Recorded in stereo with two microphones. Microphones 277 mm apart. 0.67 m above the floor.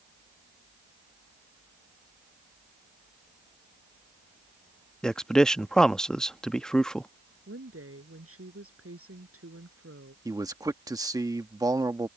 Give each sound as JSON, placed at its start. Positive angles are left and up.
{"t": 5.0, "sound": "a man speaking", "side_deg": 0}
{"t": 7.5, "sound": "a woman speaking", "side_deg": -55}
{"t": 10.2, "sound": "a man speaking", "side_deg": -15}